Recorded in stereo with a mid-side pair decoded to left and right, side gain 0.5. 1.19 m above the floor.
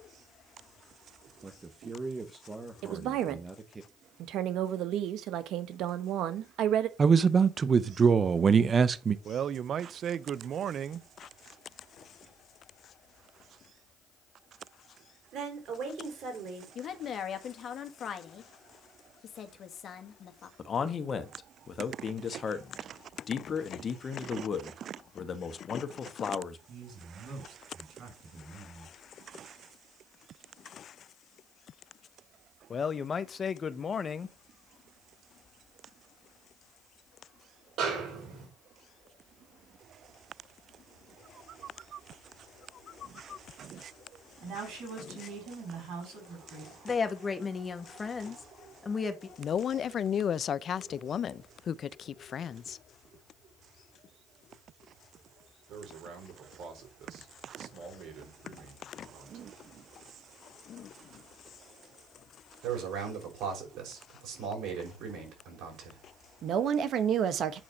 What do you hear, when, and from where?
1.4 s a man speaking: 25° right, 1.3 m
2.8 s a woman speaking: 70° right, 1.1 m
7.0 s a man speaking: 35° right, 0.7 m
9.2 s a man speaking: 55° right, 0.6 m
15.3 s a woman speaking: 60° right, 5 m
16.8 s a woman speaking: 50° left, 1.7 m
20.6 s a man speaking: 40° left, 1.4 m
26.7 s a man speaking: 60° right, 5.5 m
32.7 s a man speaking: 40° left, 1.0 m
37.8 s a snare drum: 65° right, 4.5 m
44.4 s a woman speaking: 70° right, 7 m
46.9 s a woman speaking: 30° left, 1.8 m
49.4 s a woman speaking: 50° left, 0.6 m
55.7 s a man speaking: 65° right, 4 m
62.6 s a man speaking: 70° right, 6 m
66.4 s a woman speaking: 60° right, 1.3 m